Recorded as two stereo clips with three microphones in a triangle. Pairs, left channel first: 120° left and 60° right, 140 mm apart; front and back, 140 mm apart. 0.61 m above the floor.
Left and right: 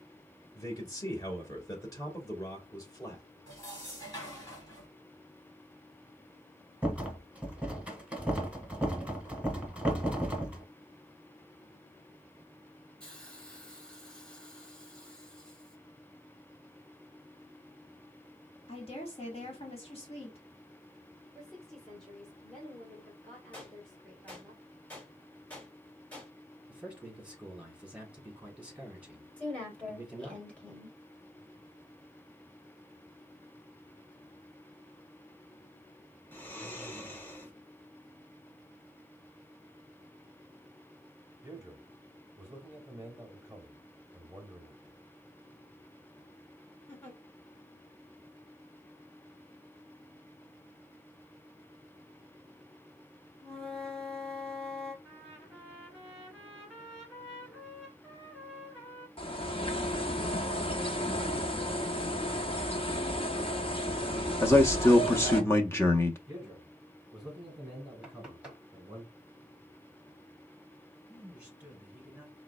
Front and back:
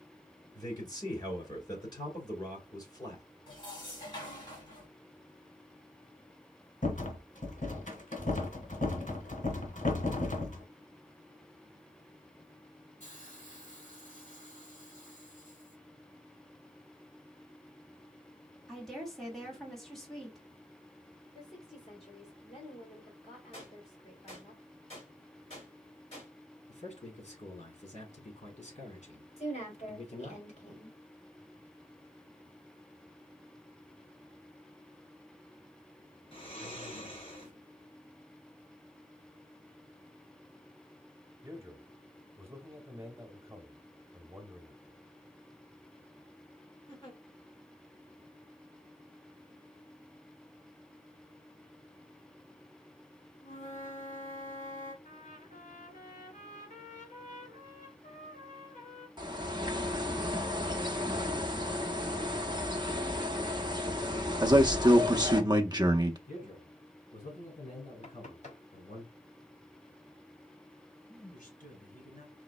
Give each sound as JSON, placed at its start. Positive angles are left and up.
{"t": 0.6, "sound": "a man speaking", "azimuth_deg": 55, "distance_m": 3.0}
{"t": 3.5, "sound": "dishes clattering", "azimuth_deg": 55, "distance_m": 2.5}
{"t": 6.8, "sound": "a rattle", "azimuth_deg": 20, "distance_m": 1.2}
{"t": 13.0, "sound": "a hiss", "azimuth_deg": 35, "distance_m": 3.5}
{"t": 18.7, "sound": "a woman speaking", "azimuth_deg": 85, "distance_m": 1.7}
{"t": 21.4, "sound": "a woman speaking", "azimuth_deg": 35, "distance_m": 1.4}
{"t": 23.5, "sound": "a gunshot", "azimuth_deg": 40, "distance_m": 3.0}
{"t": 26.7, "sound": "a man speaking", "azimuth_deg": 20, "distance_m": 2.0}
{"t": 29.4, "sound": "a woman speaking", "azimuth_deg": 40, "distance_m": 3.0}
{"t": 36.3, "sound": "snoring", "azimuth_deg": 45, "distance_m": 2.5}
{"t": 41.4, "sound": "a man speaking", "azimuth_deg": -130, "distance_m": 1.1}
{"t": 46.9, "sound": "a giggle", "azimuth_deg": 45, "distance_m": 1.6}
{"t": 53.4, "sound": "a flute", "azimuth_deg": 35, "distance_m": 3.0}
{"t": 55.0, "sound": "a trumpet", "azimuth_deg": 35, "distance_m": 2.5}
{"t": 59.2, "sound": "a bird", "azimuth_deg": 140, "distance_m": 0.8}
{"t": 64.4, "sound": "a man speaking", "azimuth_deg": 170, "distance_m": 0.6}
{"t": 66.3, "sound": "a man speaking", "azimuth_deg": 25, "distance_m": 2.5}
{"t": 68.0, "sound": "knocking", "azimuth_deg": 25, "distance_m": 1.7}
{"t": 71.1, "sound": "a man speaking", "azimuth_deg": 20, "distance_m": 2.5}